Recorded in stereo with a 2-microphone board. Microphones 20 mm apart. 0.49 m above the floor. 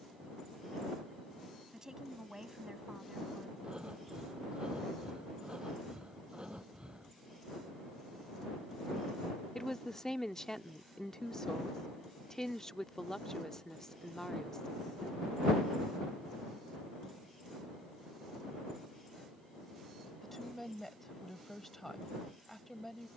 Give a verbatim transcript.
They're taking them away from their father, Lord. It was the same enchantment in two souls, tinged with voluptuousness in Marius. The two men met for the first time after many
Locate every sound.
1.7 s a woman speaking: 25° right (ahead or behind)
3.6 s breathing: 50° right (ahead or behind)
9.6 s a woman speaking: 25° left (ahead or behind)
20.2 s a woman speaking: 15° left (ahead or behind)